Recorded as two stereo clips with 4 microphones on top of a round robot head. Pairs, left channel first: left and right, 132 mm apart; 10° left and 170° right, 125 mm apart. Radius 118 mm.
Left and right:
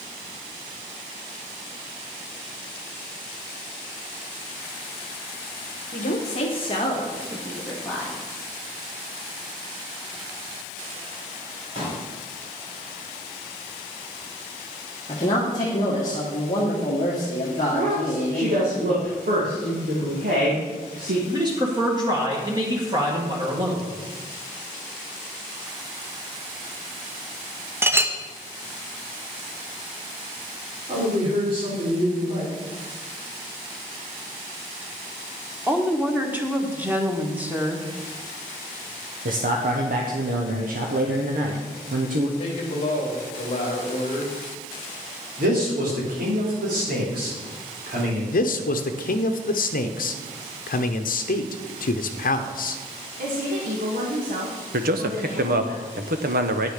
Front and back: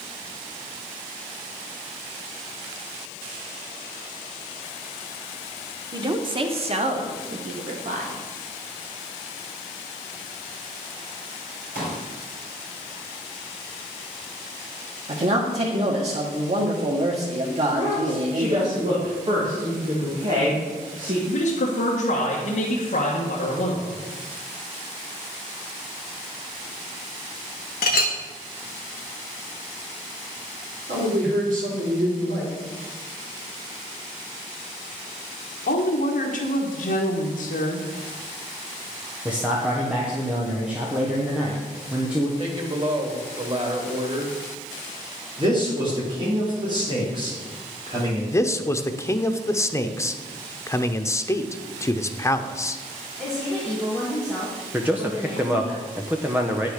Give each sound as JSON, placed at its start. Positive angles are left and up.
{"t": 5.9, "sound": "a woman speaking", "azimuth_deg": 130, "distance_m": 1.4}
{"t": 11.8, "sound": "a pop", "azimuth_deg": -150, "distance_m": 3.5}
{"t": 15.1, "sound": "a man speaking", "azimuth_deg": 155, "distance_m": 1.7}
{"t": 17.7, "sound": "a woman speaking", "azimuth_deg": -110, "distance_m": 2.5}
{"t": 21.3, "sound": "a man speaking", "azimuth_deg": -30, "distance_m": 1.8}
{"t": 27.8, "sound": "a clink", "azimuth_deg": -20, "distance_m": 0.8}
{"t": 30.9, "sound": "a man speaking", "azimuth_deg": -150, "distance_m": 4.5}
{"t": 35.7, "sound": "a woman speaking", "azimuth_deg": -10, "distance_m": 1.7}
{"t": 39.2, "sound": "a man speaking", "azimuth_deg": -90, "distance_m": 1.2}
{"t": 42.4, "sound": "a woman speaking", "azimuth_deg": 145, "distance_m": 2.5}
{"t": 45.4, "sound": "a man speaking", "azimuth_deg": -110, "distance_m": 4.0}
{"t": 48.3, "sound": "a man speaking", "azimuth_deg": 80, "distance_m": 0.8}
{"t": 53.2, "sound": "a woman speaking", "azimuth_deg": -75, "distance_m": 2.0}
{"t": 54.7, "sound": "a man speaking", "azimuth_deg": -90, "distance_m": 0.7}